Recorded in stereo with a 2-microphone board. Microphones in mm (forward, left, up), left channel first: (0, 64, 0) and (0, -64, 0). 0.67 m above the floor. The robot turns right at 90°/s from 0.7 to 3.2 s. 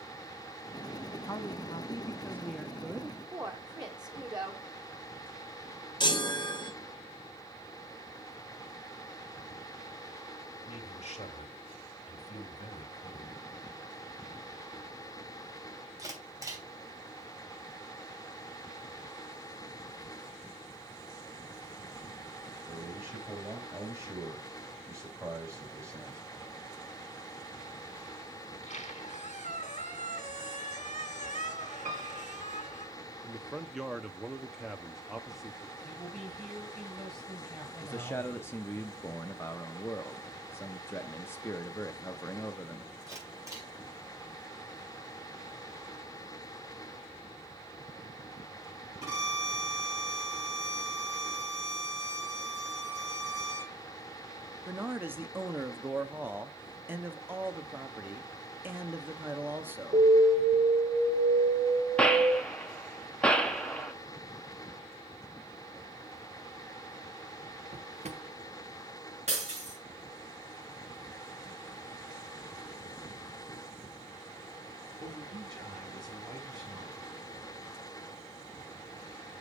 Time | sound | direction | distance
1.3 | a woman speaking | 60° left | 0.6 m
3.3 | a woman speaking | 35° right (ahead or behind) | 1.9 m
6.0 | a chime | 35° left (ahead or behind) | 0.9 m
10.7 | a man speaking | 60° left (ahead or behind) | 1.7 m
16.0 | a camera shutter | 25° right (ahead or behind) | 3 m
22.6 | a man speaking | 20° right (ahead or behind) | 4 m
28.5 | a squeak | 70° left (ahead or behind) | 1.3 m
31.9 | a piano | 85° right | 2.5 m
33.2 | a man speaking | centre (ahead or behind) | 0.6 m
35.8 | a man speaking | 5° left (ahead or behind) | 3 m
37.8 | a man speaking | 20° left (ahead or behind) | 0.6 m
43.1 | a camera shutter | 25° right (ahead or behind) | 4.5 m
49.0 | a violin | 25° right (ahead or behind) | 4.5 m
54.7 | a man speaking | 15° right (ahead or behind) | 0.7 m
59.9 | an alarm | 65° right (ahead or behind) | 4 m
62.0 | a gunshot | 10° left (ahead or behind) | 0.9 m
67.7 | a drawer | 60° right (ahead or behind) | 0.9 m
69.3 | breaking glass | 60° right (ahead or behind) | 4.5 m
75.0 | a man speaking | 30° right (ahead or behind) | 5 m